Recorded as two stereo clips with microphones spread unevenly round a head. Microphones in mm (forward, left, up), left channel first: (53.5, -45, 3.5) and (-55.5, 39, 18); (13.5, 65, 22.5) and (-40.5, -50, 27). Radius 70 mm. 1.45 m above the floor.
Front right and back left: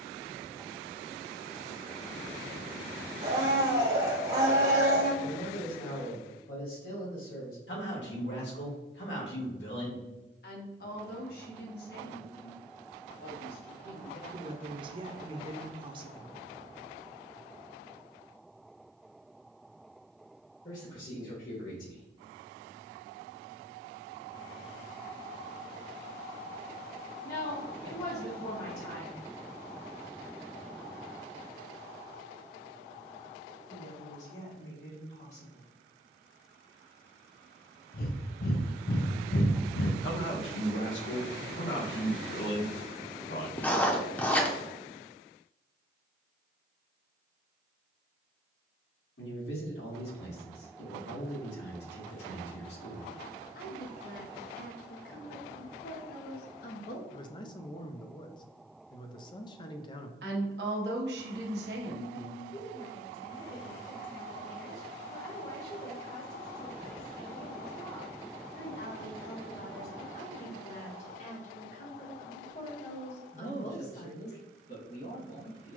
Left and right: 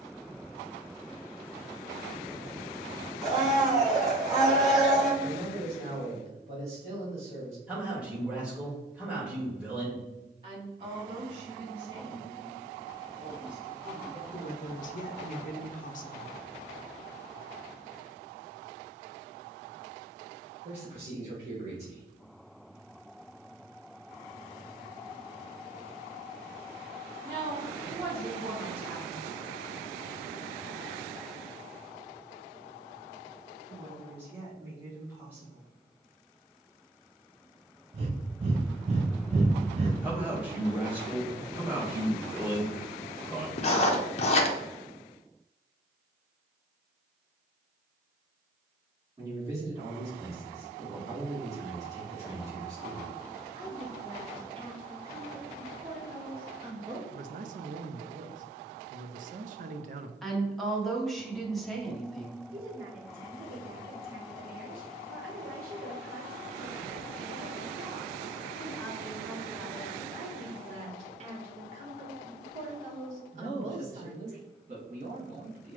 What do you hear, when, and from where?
3.2 s a blender: 155° left, 1.4 m
5.2 s a man speaking: 65° right, 2.0 m
7.7 s a man speaking: 35° right, 1.9 m
10.4 s a woman speaking: 60° right, 1.3 m
14.3 s a woman speaking: 85° left, 0.6 m
20.6 s a man speaking: 70° right, 1.5 m
27.2 s a woman speaking: 60° right, 1.0 m
33.7 s a woman speaking: 40° right, 2 m
37.9 s breathing: 65° right, 0.6 m
40.0 s a man speaking: 35° right, 1.2 m
43.6 s writing: 35° left, 0.6 m
49.2 s a man speaking: 45° right, 1.8 m
53.5 s a woman speaking: 60° right, 1.0 m
57.1 s a man speaking: 95° right, 0.6 m
60.2 s a woman speaking: 155° left, 1.2 m
62.5 s a woman speaking: 85° right, 1.2 m
68.5 s a woman speaking: 35° right, 2.0 m
70.1 s a woman speaking: 75° right, 1.3 m
73.3 s a man speaking: 75° right, 1.8 m